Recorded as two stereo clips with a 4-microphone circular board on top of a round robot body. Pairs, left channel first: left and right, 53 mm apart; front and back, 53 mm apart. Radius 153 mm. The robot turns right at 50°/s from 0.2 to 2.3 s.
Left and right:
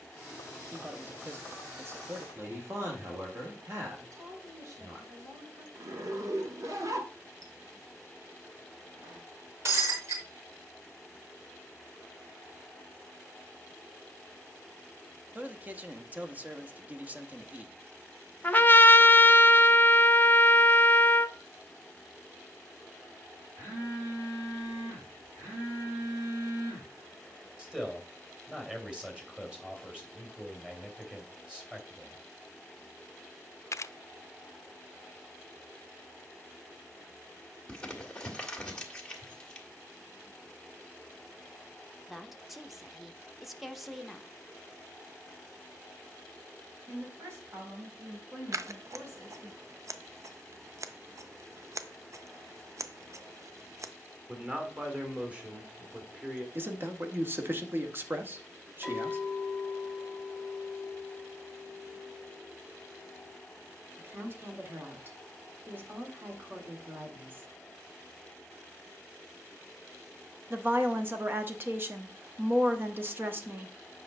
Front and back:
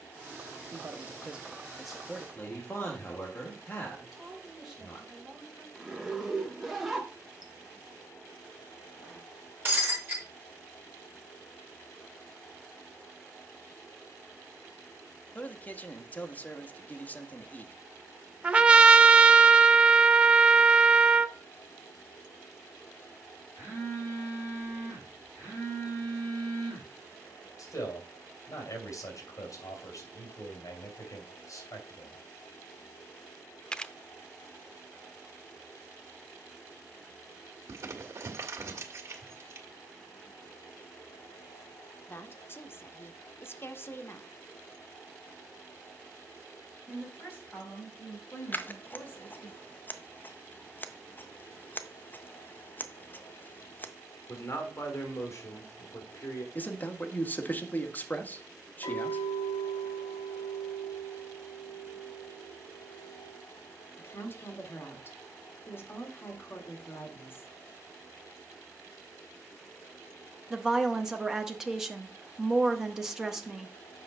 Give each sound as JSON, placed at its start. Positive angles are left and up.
{"t": 0.7, "sound": "a man speaking", "azimuth_deg": -145, "distance_m": 1.2}
{"t": 2.4, "sound": "a man speaking", "azimuth_deg": -55, "distance_m": 2.5}
{"t": 4.0, "sound": "a woman speaking", "azimuth_deg": -100, "distance_m": 4.5}
{"t": 5.8, "sound": "a zipper", "azimuth_deg": -95, "distance_m": 1.7}
{"t": 9.7, "sound": "breaking glass", "azimuth_deg": -125, "distance_m": 3.5}
{"t": 15.3, "sound": "a man speaking", "azimuth_deg": -45, "distance_m": 1.1}
{"t": 18.4, "sound": "a trumpet", "azimuth_deg": 130, "distance_m": 1.0}
{"t": 23.6, "sound": "a phone buzzing", "azimuth_deg": -55, "distance_m": 6.5}
{"t": 27.6, "sound": "a man speaking", "azimuth_deg": -15, "distance_m": 2.5}
{"t": 33.7, "sound": "a camera shutter", "azimuth_deg": 75, "distance_m": 0.6}
{"t": 37.7, "sound": "crumpling", "azimuth_deg": 165, "distance_m": 1.7}
{"t": 42.1, "sound": "a woman speaking", "azimuth_deg": -5, "distance_m": 1.1}
{"t": 46.9, "sound": "a woman speaking", "azimuth_deg": -55, "distance_m": 4.0}
{"t": 48.5, "sound": "scissors", "azimuth_deg": -55, "distance_m": 0.6}
{"t": 54.3, "sound": "a man speaking", "azimuth_deg": -25, "distance_m": 2.5}
{"t": 56.5, "sound": "a man speaking", "azimuth_deg": -50, "distance_m": 1.4}
{"t": 58.8, "sound": "a clink", "azimuth_deg": -5, "distance_m": 2.5}
{"t": 64.0, "sound": "a woman speaking", "azimuth_deg": -40, "distance_m": 1.9}
{"t": 70.5, "sound": "a woman speaking", "azimuth_deg": -105, "distance_m": 1.4}